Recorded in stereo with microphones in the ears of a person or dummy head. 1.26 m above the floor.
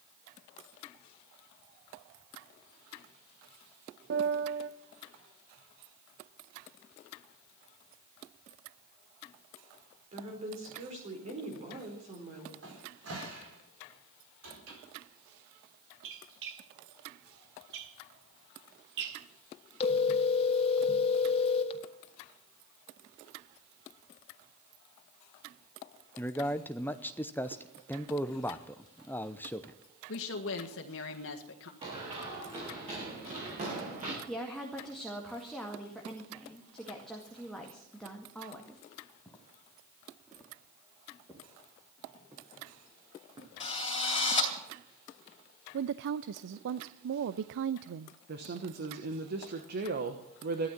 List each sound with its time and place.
4.1 s a piano: 60° right (ahead or behind), 1.0 m
10.1 s a woman speaking: 35° right (ahead or behind), 4.5 m
12.6 s a cupboard door: 80° right, 4.5 m
16.0 s a squeak: 65° right (ahead or behind), 1.5 m
19.8 s a phone ringing: 35° left (ahead or behind), 1.6 m
26.2 s a man speaking: 10° left (ahead or behind), 0.8 m
30.1 s a woman speaking: 70° left (ahead or behind), 1.8 m
31.8 s running footsteps: 35° right (ahead or behind), 9.5 m; by 34.1 s 40° right (ahead or behind), 8.5 m
34.2 s a woman speaking: 5° left (ahead or behind), 2 m
39.2 s footsteps: 15° left (ahead or behind), 4 m; by 43.5 s 25° right (ahead or behind), 5 m
43.6 s a drill: 40° left (ahead or behind), 3 m
45.7 s a woman speaking: 65° right (ahead or behind), 0.5 m
48.3 s a woman speaking: 50° right (ahead or behind), 1.0 m